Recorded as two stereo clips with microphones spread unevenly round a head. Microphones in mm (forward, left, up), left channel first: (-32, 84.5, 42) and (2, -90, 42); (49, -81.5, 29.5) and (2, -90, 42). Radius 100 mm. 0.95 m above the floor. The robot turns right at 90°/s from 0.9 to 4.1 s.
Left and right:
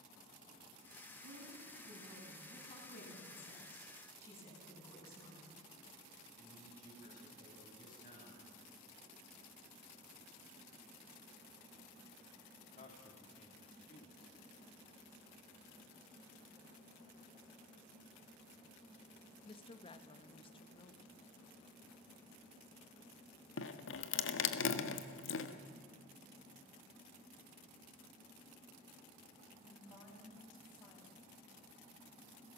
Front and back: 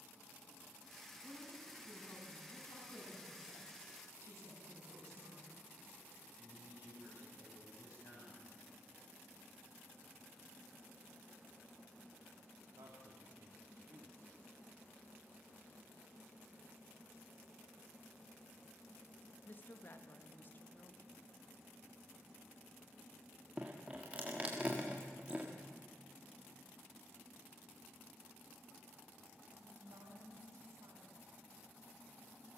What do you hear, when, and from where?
1.2 s a woman speaking: 100° right, 9.5 m; by 5.6 s 160° left, 9.5 m
6.4 s a man speaking: 55° left, 9.5 m
12.6 s a man speaking: 150° left, 2 m
19.4 s a woman speaking: 45° left, 1.5 m
23.6 s dripping: 110° left, 1.3 m
29.5 s a woman speaking: 170° left, 5.5 m